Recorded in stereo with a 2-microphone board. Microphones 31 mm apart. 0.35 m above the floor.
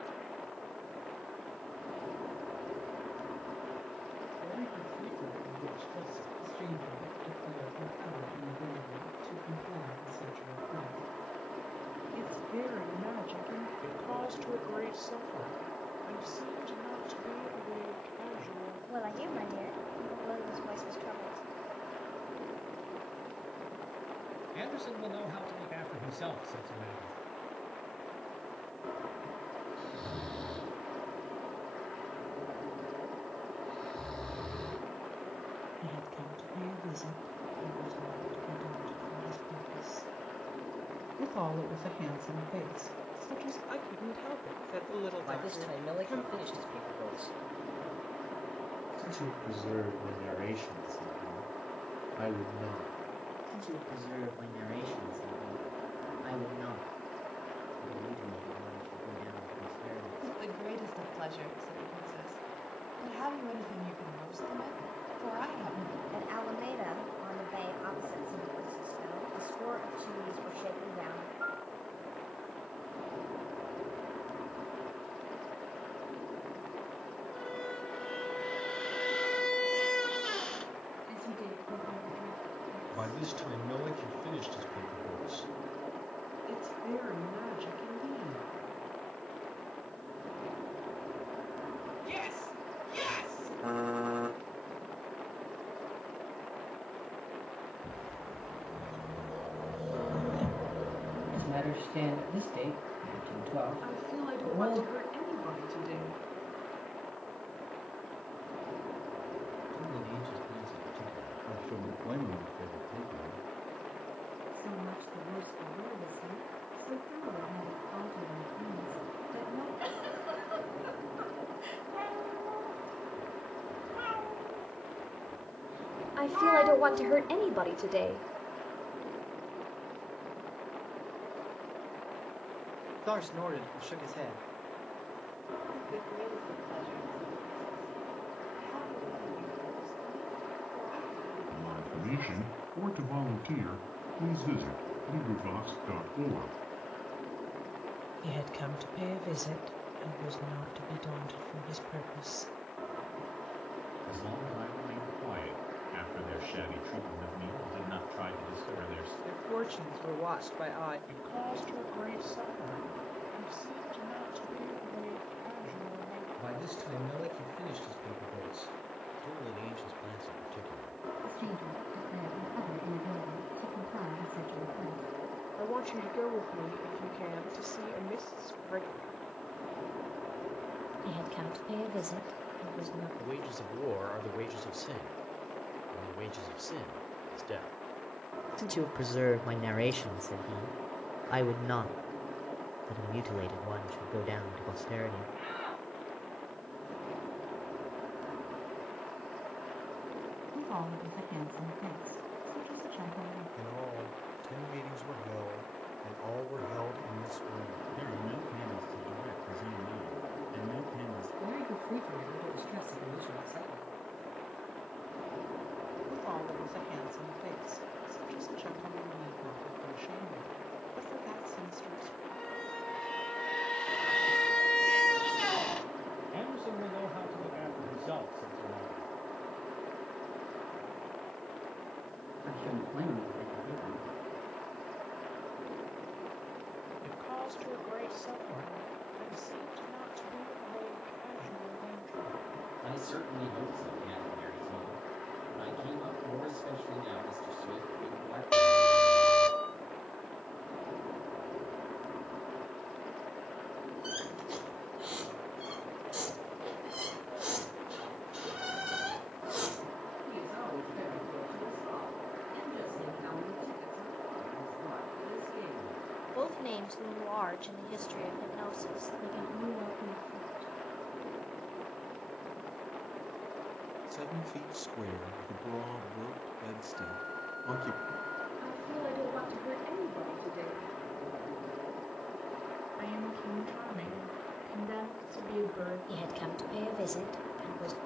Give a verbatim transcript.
Very magic and caused her great suffering, and seemed not to be a very casual. Well, I do, my dear. William's voice was troubled. Anderson will know how to look after himself, said Samantha. He had come to pay a visit, and was not to be daunted from his purpose. Withal, it was a handsome face, such as I couldn't help it, said the little doctor. By this time, Millie had finished his paper books. Since you have preserved my narration this evening, I would not. Since you have preserved my narration this evening, I would not. I believe you would want to go down to Miss Meredith. With the greatest of pleasure, said the princess. But have you anything you can roast them with? For I have none. At Alameda, on the bay opposite San Francisco, a score of chimneys were shaken down. As he did it with more dread than grace. By this time, Millick had finished his paper books. It's very magic indeed. Yes! Yes! Uh... As matters stand at this date, nineteen twelve, I feel I don't want to hurt anybody today. Don't let Angie's plans in particular. I shouldn't blame him if they were taken. So much the worse for her was he, so thoroughly had he altered in appearance, that no... I feel I don't want to hurt anybody today. Thar snorted and shook his head. With the greatest of pleasure, said the princess. But have you anything you can roast them with? For I have no... For information, or to volunteer, please visit LibriVox dot org. He had come to pay a visit, and was not to be daunted from his purpose. As long as I remained quiet, after their shabby treatment of me, and did not try to discover their... Their fortunes were watched by I. It caused her great suffering, and seemed not to be a very casual nature. By this time, Millick had finished his paper books. Don't let Angel's plans in particular. The stranger declared his utter inability to comply with such a request. I want you to go with me, if you can, to see a Missus Gregory. He had come to pay a visit, and was not... The wages of war are the wages of sin, and the wages of sin is death. Since you have preserved my narration, said he, I would not that a mutilated one should go down to posterity. Withal, it was a handsome face, such as a gentleman. In all, ten meetings were held, and all were held in this room. There are no candles to direct his own mind, and no candles... Why go free from every little stress of illusion unsightly? Withal, it was a handsome face, such as a gentleman need not have been ashamed of, but for that sinister expression. Anderson will know how to look after himself, said Sir Malcolm. I shouldn't blame him if they had taken him. It caused her great suffering, and seemed not to be of a casual nature. I certainly hope so, added Mary's mother. But I came up more especially now, Mister Swift, to inquire... He is always very good to us all. And just think how many tickets her father has bought for this game. Both names loom large in the history of hypnosis, like an unwelcome thought. Seven feet square, with a broad roped bedstead, occupied. I feel I don't want to hurt anybody today. I am King Charming, condemned to be a bird. He had come to pay a visit, and was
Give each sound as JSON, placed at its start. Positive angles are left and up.
{"t": 4.4, "sound": "a man speaking", "side_deg": -25, "distance_m": 6.0}
{"t": 6.4, "sound": "a woman speaking", "side_deg": -10, "distance_m": 5.5}
{"t": 12.2, "sound": "a woman speaking", "side_deg": -55, "distance_m": 1.5}
{"t": 13.8, "sound": "a woman speaking", "side_deg": -15, "distance_m": 1.3}
{"t": 18.9, "sound": "a woman speaking", "side_deg": -30, "distance_m": 1.5}
{"t": 24.6, "sound": "a man speaking", "side_deg": -5, "distance_m": 2.5}
{"t": 29.8, "sound": "snoring", "side_deg": 20, "distance_m": 1.9}
{"t": 35.8, "sound": "a woman speaking", "side_deg": -15, "distance_m": 3.5}
{"t": 41.2, "sound": "a woman speaking", "side_deg": -30, "distance_m": 1.1}
{"t": 43.7, "sound": "a woman speaking", "side_deg": 20, "distance_m": 0.8}
{"t": 45.2, "sound": "a man speaking", "side_deg": -35, "distance_m": 1.6}
{"t": 49.0, "sound": "a man speaking", "side_deg": -5, "distance_m": 8.0}
{"t": 53.5, "sound": "a man speaking", "side_deg": -20, "distance_m": 6.0}
{"t": 60.2, "sound": "a woman speaking", "side_deg": -15, "distance_m": 2.0}
{"t": 66.1, "sound": "a woman speaking", "side_deg": -45, "distance_m": 1.3}
{"t": 71.4, "sound": "a piano", "side_deg": -55, "distance_m": 2.0}
{"t": 77.3, "sound": "a squeak", "side_deg": 25, "distance_m": 0.8}
{"t": 81.1, "sound": "a woman speaking", "side_deg": -30, "distance_m": 4.0}
{"t": 82.9, "sound": "a man speaking", "side_deg": -25, "distance_m": 2.0}
{"t": 86.5, "sound": "a woman speaking", "side_deg": -30, "distance_m": 4.5}
{"t": 92.0, "sound": "a shout", "side_deg": 15, "distance_m": 3.5}
{"t": 93.6, "sound": "typing on a keyboard", "side_deg": -35, "distance_m": 1.8}
{"t": 97.8, "sound": "a whoosh", "side_deg": -15, "distance_m": 5.0}
{"t": 101.3, "sound": "a man speaking", "side_deg": -60, "distance_m": 7.0}
{"t": 103.8, "sound": "a woman speaking", "side_deg": -5, "distance_m": 4.0}
{"t": 109.7, "sound": "a man speaking", "side_deg": 5, "distance_m": 5.0}
{"t": 111.5, "sound": "a man speaking", "side_deg": -35, "distance_m": 1.2}
{"t": 114.5, "sound": "a woman speaking", "side_deg": -65, "distance_m": 3.5}
{"t": 119.8, "sound": "a giggle", "side_deg": -40, "distance_m": 3.0}
{"t": 121.9, "sound": "a cat meowing", "side_deg": -65, "distance_m": 7.0}
{"t": 126.2, "sound": "a woman speaking", "side_deg": -5, "distance_m": 1.1}
{"t": 133.1, "sound": "a man speaking", "side_deg": -15, "distance_m": 1.2}
{"t": 135.7, "sound": "a woman speaking", "side_deg": -20, "distance_m": 8.0}
{"t": 141.5, "sound": "a man speaking", "side_deg": -65, "distance_m": 3.0}
{"t": 148.2, "sound": "a woman speaking", "side_deg": 0, "distance_m": 1.3}
{"t": 154.1, "sound": "a man speaking", "side_deg": -45, "distance_m": 2.5}
{"t": 159.2, "sound": "a woman speaking", "side_deg": -20, "distance_m": 0.9}
{"t": 161.1, "sound": "a woman speaking", "side_deg": -35, "distance_m": 1.8}
{"t": 166.4, "sound": "a man speaking", "side_deg": -30, "distance_m": 5.5}
{"t": 169.2, "sound": "a man speaking", "side_deg": 5, "distance_m": 1.1}
{"t": 171.2, "sound": "a woman speaking", "side_deg": -65, "distance_m": 4.0}
{"t": 175.6, "sound": "a woman speaking", "side_deg": 20, "distance_m": 1.0}
{"t": 181.1, "sound": "a woman speaking", "side_deg": -25, "distance_m": 1.0}
{"t": 183.2, "sound": "a man speaking", "side_deg": 5, "distance_m": 0.8}
{"t": 188.6, "sound": "a man speaking", "side_deg": 15, "distance_m": 0.8}
{"t": 195.3, "sound": "a shout", "side_deg": -10, "distance_m": 9.0}
{"t": 200.5, "sound": "a woman speaking", "side_deg": -70, "distance_m": 2.5}
{"t": 203.6, "sound": "a man speaking", "side_deg": -5, "distance_m": 1.0}
{"t": 207.9, "sound": "a man speaking", "side_deg": 30, "distance_m": 2.5}
{"t": 211.4, "sound": "a man speaking", "side_deg": -70, "distance_m": 4.5}
{"t": 216.1, "sound": "a woman speaking", "side_deg": -25, "distance_m": 1.4}
{"t": 222.3, "sound": "a squeak", "side_deg": 25, "distance_m": 2.0}
{"t": 226.3, "sound": "a man speaking", "side_deg": -35, "distance_m": 1.6}
{"t": 232.5, "sound": "a man speaking", "side_deg": -50, "distance_m": 4.0}
{"t": 237.0, "sound": "a woman speaking", "side_deg": -10, "distance_m": 1.6}
{"t": 242.8, "sound": "a man speaking", "side_deg": -10, "distance_m": 4.5}
{"t": 248.5, "sound": "an alarm", "side_deg": 30, "distance_m": 1.2}
{"t": 254.0, "sound": "a squeak", "side_deg": -25, "distance_m": 7.0}
{"t": 260.3, "sound": "a woman speaking", "side_deg": -60, "distance_m": 4.5}
{"t": 266.4, "sound": "a woman speaking", "side_deg": 30, "distance_m": 1.1}
{"t": 269.2, "sound": "a woman speaking", "side_deg": -65, "distance_m": 6.5}
{"t": 274.1, "sound": "a man speaking", "side_deg": -5, "distance_m": 0.9}
{"t": 276.9, "sound": "a flute", "side_deg": -5, "distance_m": 1.2}
{"t": 278.6, "sound": "a woman speaking", "side_deg": -65, "distance_m": 7.0}
{"t": 283.0, "sound": "a woman speaking", "side_deg": -35, "distance_m": 5.5}
{"t": 286.1, "sound": "a woman speaking", "side_deg": 10, "distance_m": 1.7}